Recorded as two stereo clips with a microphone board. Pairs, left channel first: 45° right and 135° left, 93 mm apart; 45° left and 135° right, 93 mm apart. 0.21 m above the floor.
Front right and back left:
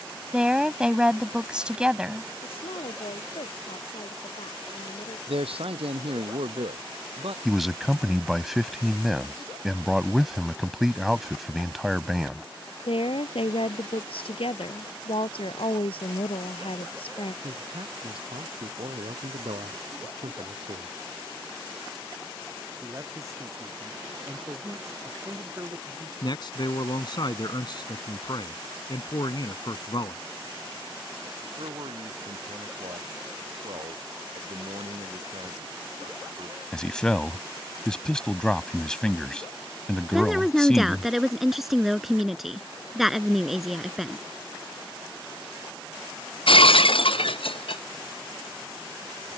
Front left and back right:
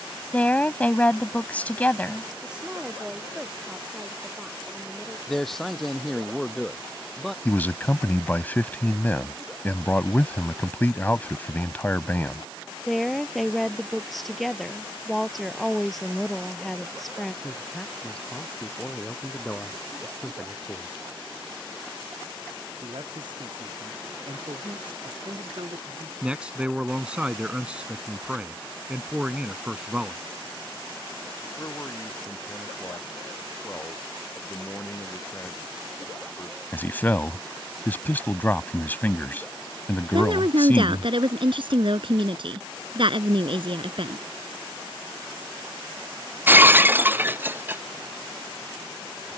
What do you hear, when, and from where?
0.3 s a woman speaking: 80° left
2.4 s a woman speaking: 55° right
5.3 s a man speaking: 130° left
7.5 s a man speaking: 55° left
12.9 s a woman speaking: 45° right
17.4 s a man speaking: 125° left
22.8 s a man speaking: 170° right
26.2 s a man speaking: 60° right
31.6 s a man speaking: 110° left
36.7 s a man speaking: 25° left
40.1 s a woman speaking: 135° right
46.5 s breaking glass: 65° right